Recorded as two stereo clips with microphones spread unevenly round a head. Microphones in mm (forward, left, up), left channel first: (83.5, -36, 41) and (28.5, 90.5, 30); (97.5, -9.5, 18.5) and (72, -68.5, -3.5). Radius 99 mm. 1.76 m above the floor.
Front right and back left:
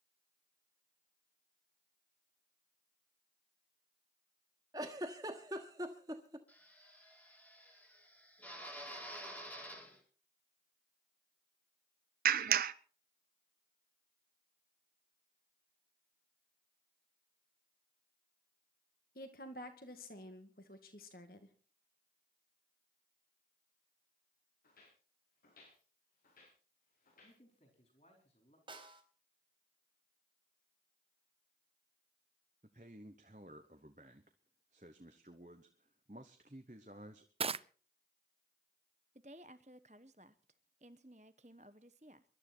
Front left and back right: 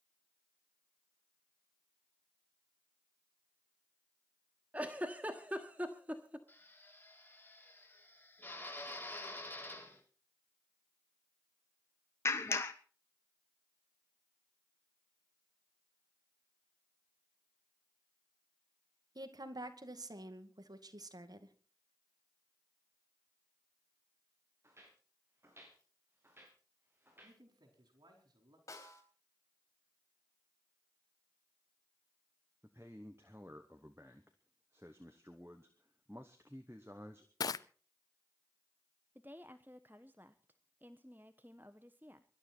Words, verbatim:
He had come back to the same with which he started. You can think his wife is a love. The paying teller of a bank, says Mister Woods, must keep his eyes. The day after the Cutters left, Antonia came over to see us.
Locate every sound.
4.7 s a giggle: 155° left, 1.2 m
6.5 s a drill: 10° left, 9 m
12.2 s a clap: 115° left, 0.7 m
19.1 s a woman speaking: 105° right, 2 m
24.6 s footsteps: 65° right, 9.5 m; by 27.4 s 55° right, 8 m
27.2 s a man speaking: 120° right, 5 m
28.7 s a snare drum: 60° left, 4 m
32.6 s a man speaking: 165° left, 0.9 m
37.4 s crushing: 65° left, 0.5 m
39.1 s a woman speaking: 165° left, 0.8 m